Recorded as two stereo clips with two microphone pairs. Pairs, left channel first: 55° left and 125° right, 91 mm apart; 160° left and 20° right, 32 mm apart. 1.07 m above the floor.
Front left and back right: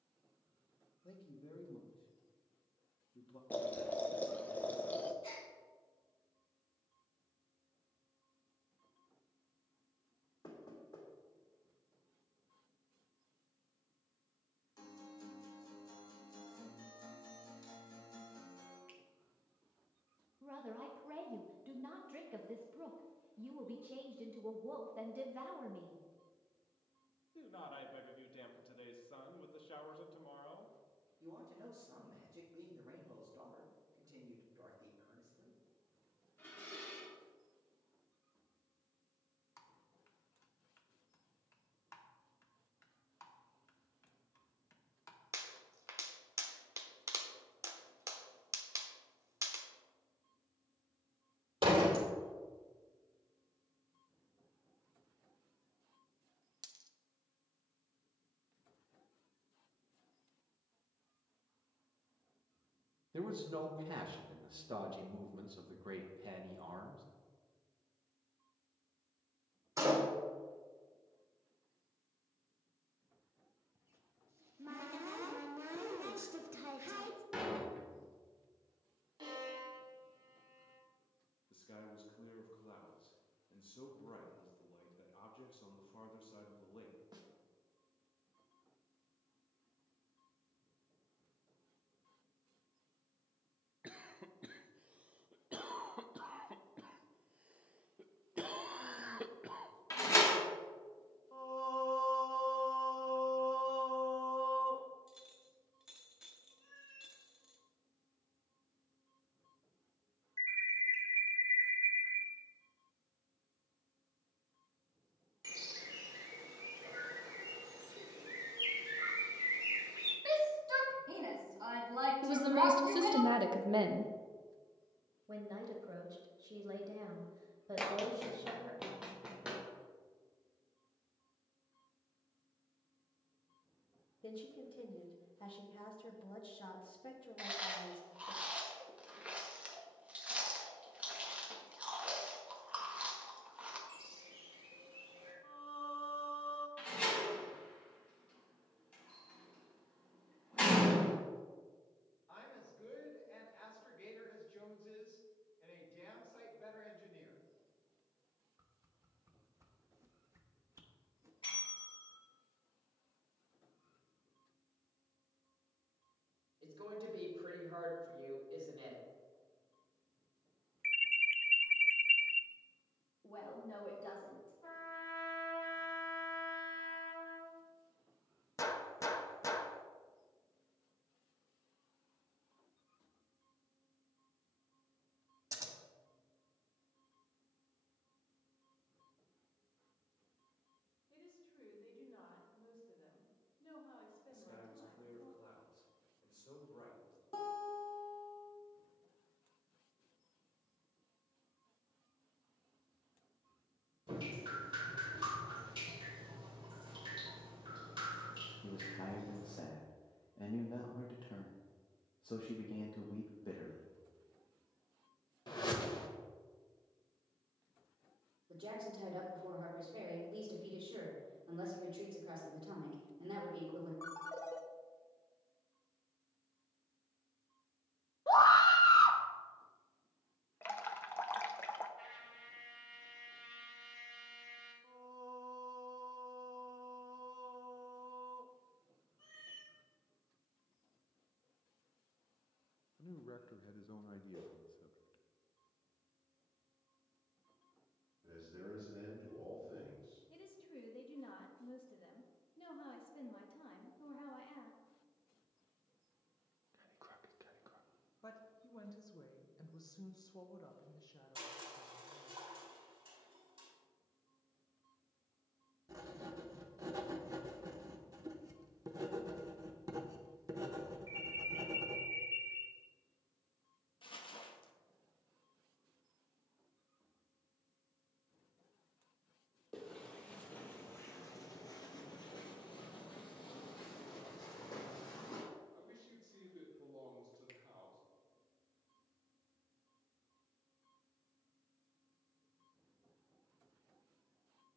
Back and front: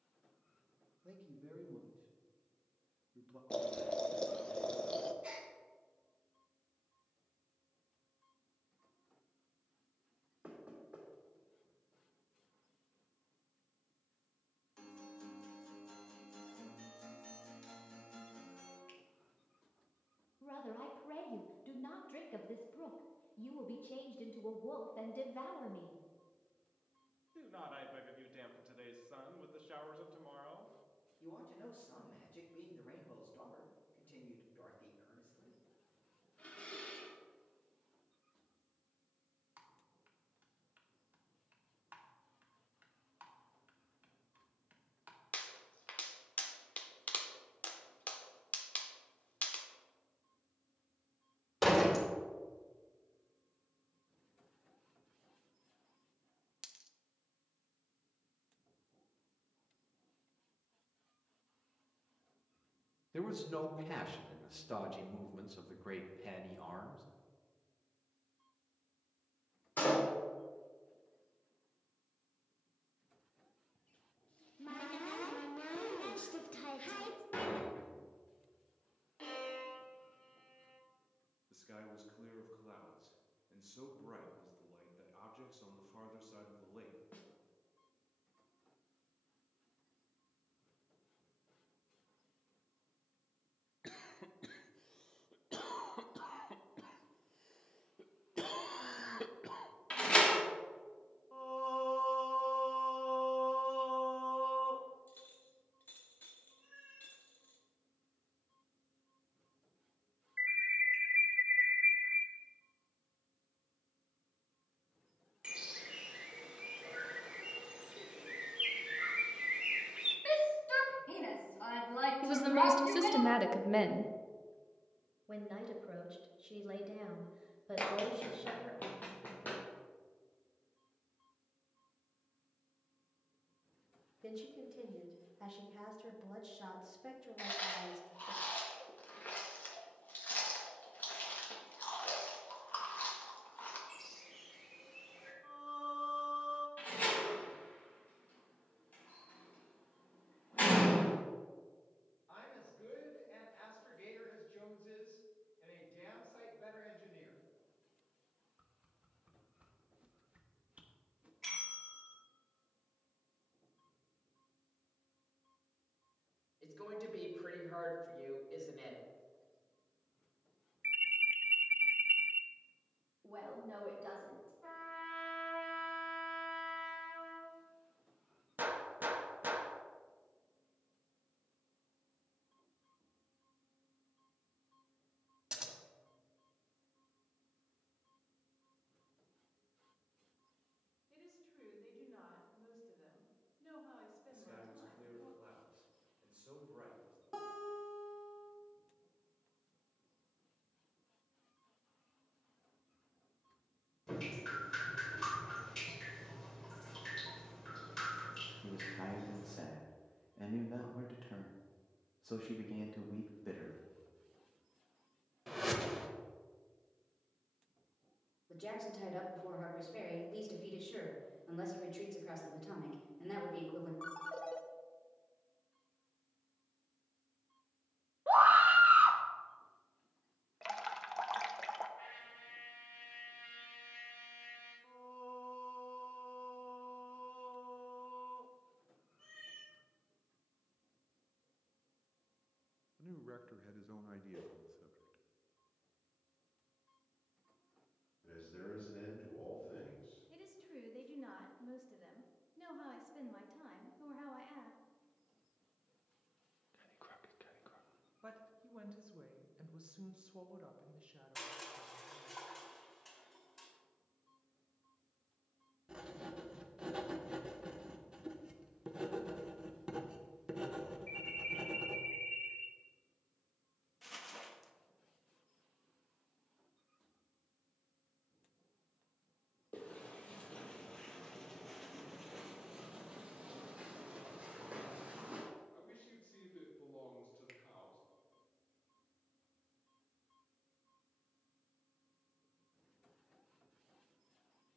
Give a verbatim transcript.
Thank you very much. Reply. Brother, I pray you, do not drink of this brook. You will be changed into a wolf and devour me. Do not, I beg of you, dampen today's sun with the showers of tomorrow. You ought to know some magic, being the rainbow's daughter, continued Dorothy earnestly. There was no passion in the stodgy movements of the great paddy arms. My nose, my nose, stiff tight. The sky was clear of clouds, and so bright was the light that objects on the farther side of the lake I'd like he was the most systematic of men. When night approached, she lay down, but though she shut her eyes, then she continued, as she passed her bloodshot, spectre-like eyes. I'm as good an astrogator as Jones is, and a damn sight better engineer. It's going to be pretty hard for you, isn't it? Well, no, it doesn't. It is true, they do not, most of them, know how I spend my time. The sky was clear of clouds, and so bright was the... She was tired and sad, and knew not where to turn, so she began to weep bitterly. With Jackson tied up before Harper's Ferry, Lee's defeat is sure, unless he retreats across the Potomac, and that would be equivalent... The new rector had his own ideas on the subject. As there is an end to all things. It is true, they do not, most of them, know how I spend my time, nor how I act. Candy Crockett, Candy Crockett. But he went his way, and was soon swallowed up in the shadow of the I wish you'd see if it belongs to the house.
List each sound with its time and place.
1.0 s a man speaking: 30° left, 1.5 m
3.5 s boiling: 115° left, 0.7 m
5.2 s a gasp: 40° left, 2 m
10.4 s knocking: 30° left, 3 m
14.8 s a guitar: 95° left, 2.5 m
18.9 s a finger snap: 165° left, 1.2 m
20.4 s a woman speaking: 165° left, 1.0 m
27.4 s a man speaking: 40° left, 1.2 m
31.2 s a man speaking: 170° right, 2 m
36.4 s dishes clattering: 120° left, 1.4 m
39.6 s typing on a keyboard: straight ahead, 1.1 m
45.3 s a pop: 175° right, 1.0 m
51.6 s a door slam: 115° right, 3 m
56.6 s a dropped coin: 90° right, 0.6 m
63.1 s a man speaking: 105° right, 1.1 m
69.8 s a door slam: straight behind, 2 m
73.8 s a cupboard door: 175° right, 0.9 m
77.3 s dishes clattering: 150° left, 2.5 m
79.2 s a violin: 155° right, 1.8 m
81.5 s a man speaking: 65° left, 1.2 m
87.1 s a snare drum: 165° right, 1.0 m
93.8 s a cough: straight behind, 0.6 m
99.9 s a door slam: 110° left, 1.4 m
101.3 s singing: 95° left, 1.1 m
105.1 s a clink: 150° left, 1.4 m
106.6 s a cat meowing: 35° left, 3 m
110.4 s an alarm: 20° left, 2.5 m
115.4 s a bird: 80° right, 1.5 m
120.2 s a shout: 170° right, 2 m
122.2 s a woman speaking: 95° right, 0.9 m
125.3 s a woman speaking: 85° right, 1.8 m
127.8 s running footsteps: 130° left, 1.4 m; by 129.6 s 155° left, 3 m
134.2 s a woman speaking: 55° left, 1.8 m
137.4 s chewing: 160° left, 1.5 m
143.9 s a bird: 120° right, 4 m
145.4 s singing: 50° left, 1.0 m
146.8 s a door slam: 130° left, 4.5 m
152.3 s a woman speaking: 125° left, 4 m
158.6 s a whoosh: 70° right, 1.0 m
161.4 s a bell: 75° left, 2.5 m
166.6 s a woman speaking: 115° right, 3 m
170.8 s an alarm: 30° right, 0.5 m
173.2 s a woman speaking: 15° left, 1.6 m
174.6 s a trumpet: 80° left, 3 m
178.6 s a gunshot: straight ahead, 0.7 m
185.5 s scissors: 85° right, 1.4 m
191.1 s a woman speaking: 75° left, 3 m
194.3 s a man speaking: 35° left, 4 m
197.3 s a guitar: 60° left, 2.5 m
204.1 s dripping: 130° right, 1.3 m
208.6 s a man speaking: 80° left, 1.1 m
215.5 s a whoosh: 75° left, 1.2 m
218.5 s a woman speaking: 125° right, 3.5 m
224.0 s a ringtone: 110° left, 0.7 m
228.3 s a scream: 10° left, 1.0 m
230.6 s dripping: 90° left, 0.7 m
232.0 s a trumpet: 150° left, 3 m
234.8 s singing: 165° right, 0.6 m
239.2 s a cat meowing: 90° left, 2.5 m
243.0 s a man speaking: 55° left, 0.5 m
244.3 s footsteps: 155° right, 4.5 m
248.2 s a man speaking: 160° right, 2.5 m
250.3 s a woman speaking: 65° left, 1.5 m
256.7 s whispering: 175° right, 0.7 m
258.2 s a woman speaking: 25° left, 1.0 m
261.4 s crushing: 120° right, 4 m
265.9 s writing: 80° right, 1.0 m
271.1 s an alarm: 170° right, 3 m
274.0 s crumpling: 75° left, 0.8 m
279.7 s footsteps: 135° left, 2 m; by 285.4 s 20° left, 3.5 m
285.7 s a man speaking: 165° right, 2.5 m
287.5 s a finger snap: 75° left, 1.0 m